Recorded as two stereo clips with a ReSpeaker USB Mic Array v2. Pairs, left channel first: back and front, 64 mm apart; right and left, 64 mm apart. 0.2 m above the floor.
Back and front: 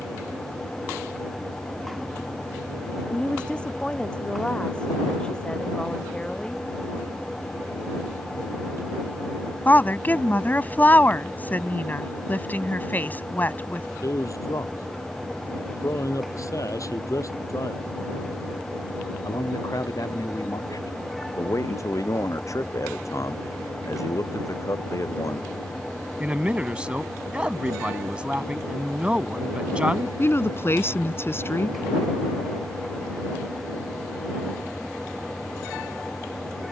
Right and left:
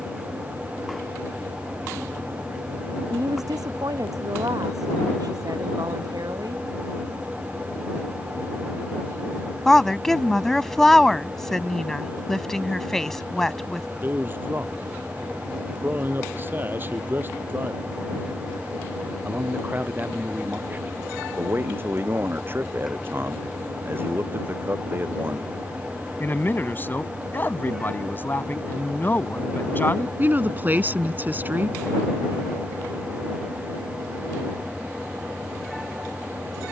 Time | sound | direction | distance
3.1 | a woman speaking | 105° left | ?
9.7 | a woman speaking | 165° right | ?
14.0 | a man speaking | 150° left | ?
19.2 | a man speaking | 155° left | ?
21.4 | a man speaking | 145° left | ?
26.2 | a man speaking | 60° right | ?
30.2 | a woman speaking | 145° left | ?